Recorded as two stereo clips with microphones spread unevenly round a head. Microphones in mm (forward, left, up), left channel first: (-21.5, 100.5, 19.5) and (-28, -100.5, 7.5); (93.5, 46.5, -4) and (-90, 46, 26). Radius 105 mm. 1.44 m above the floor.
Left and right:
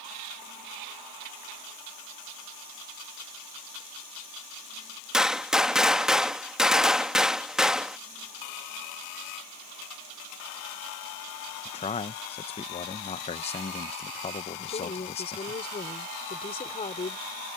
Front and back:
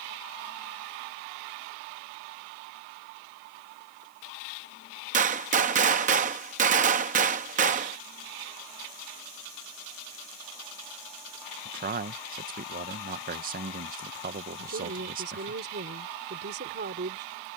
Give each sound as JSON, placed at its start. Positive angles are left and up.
{"t": 5.1, "sound": "a gunshot", "azimuth_deg": 180}
{"t": 11.7, "sound": "a man speaking", "azimuth_deg": 145}
{"t": 14.6, "sound": "a woman speaking", "azimuth_deg": 150}